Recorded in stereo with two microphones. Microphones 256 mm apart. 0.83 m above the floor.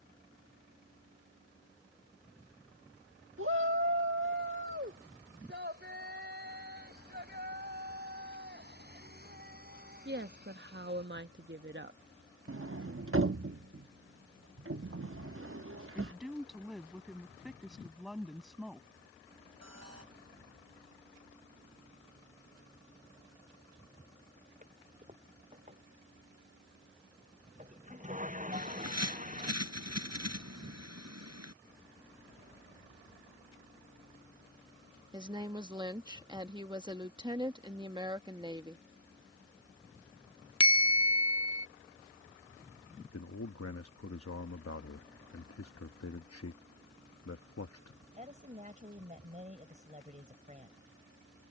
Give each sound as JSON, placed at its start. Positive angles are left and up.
{"t": 3.4, "sound": "a shout", "side_deg": -55}
{"t": 10.1, "sound": "a woman speaking", "side_deg": -45}
{"t": 12.5, "sound": "a sliding door", "side_deg": -55}
{"t": 15.9, "sound": "a woman speaking", "side_deg": 0}
{"t": 19.6, "sound": "an alarm", "side_deg": -85}
{"t": 24.6, "sound": "a toilet flushing", "side_deg": -30}
{"t": 28.5, "sound": "a bird", "side_deg": -80}
{"t": 35.1, "sound": "a woman speaking", "side_deg": -15}
{"t": 40.6, "sound": "a bell", "side_deg": 80}
{"t": 43.1, "sound": "a man speaking", "side_deg": 65}
{"t": 48.2, "sound": "a woman speaking", "side_deg": -30}